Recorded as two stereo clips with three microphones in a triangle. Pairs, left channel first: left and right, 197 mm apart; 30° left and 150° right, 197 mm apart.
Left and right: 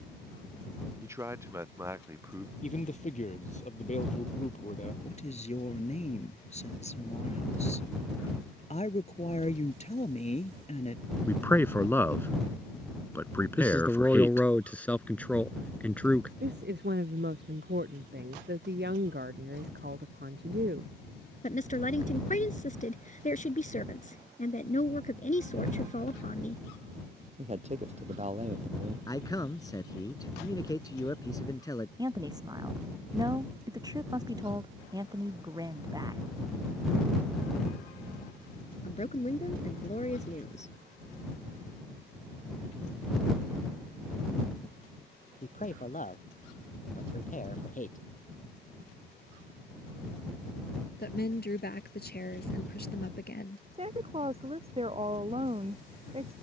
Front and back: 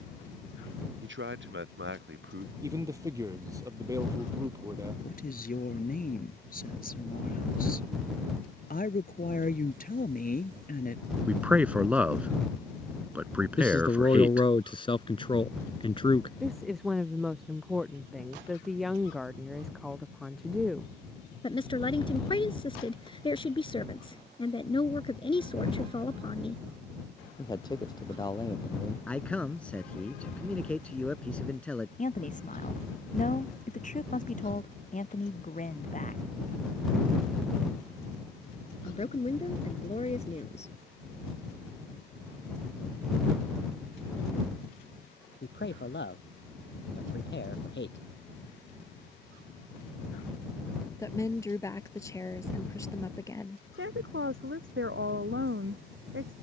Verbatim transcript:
He tried to mathematically prove even the figures of the baleful group were there. What is your name, says Miles? I require you tell me, and it... We pray for love, but prepare for hate. This is the royal hate. road to self-control, and Droog... This is one of the most important things that the young gardener is called upon to do. But Mister Luddington quite insisted there should be servants, and that no work of any sort should fall upon me. We had tickets to the ballet, didn't we? I come, said he, to communicate to you a piece of intelligence. Anthony smiled. No, if the truth must be told, Anthony grinned back. A broken window and glorious news. We pray for love, but prepare for hate. Gutman drew back the chairs and pushed them up again. Santa Claus lives there all alone. It's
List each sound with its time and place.
1.0 s a man speaking: 165° right
2.6 s a man speaking: 140° left
5.0 s a woman speaking: 50° left
11.3 s a man speaking: 140° left
13.6 s a man speaking: 15° left
16.4 s a woman speaking: 60° right
21.4 s a woman speaking: 80° left
27.4 s a man speaking: 40° right
29.1 s a man speaking: 100° left
32.0 s a woman speaking: 20° right
38.8 s a woman speaking: 60° left
45.4 s a man speaking: 45° left
51.0 s a woman speaking: 100° left
53.7 s a woman speaking: 150° right